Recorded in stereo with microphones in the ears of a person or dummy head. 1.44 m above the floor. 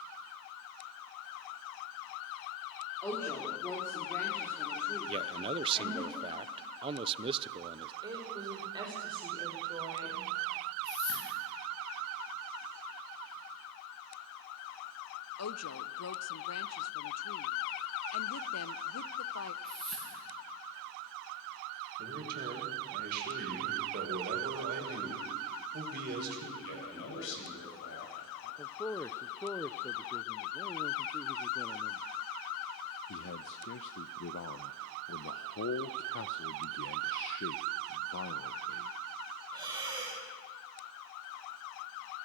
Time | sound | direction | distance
3.0 | a woman speaking | 15° left (ahead or behind) | 4 m
5.1 | a man speaking | 25° right (ahead or behind) | 0.7 m
8.0 | a woman speaking | 25° right (ahead or behind) | 4.5 m
10.8 | a whoosh | 80° left | 7 m
15.4 | a woman speaking | 80° left | 0.9 m
19.6 | a whoosh | 5° left (ahead or behind) | 9.5 m
22.0 | a man speaking | 50° right (ahead or behind) | 6.5 m
26.6 | a man speaking | 70° left (ahead or behind) | 8 m
28.6 | a man speaking | 15° left (ahead or behind) | 0.7 m
33.1 | a man speaking | 65° left (ahead or behind) | 0.8 m
39.5 | breathing | 25° right (ahead or behind) | 4.5 m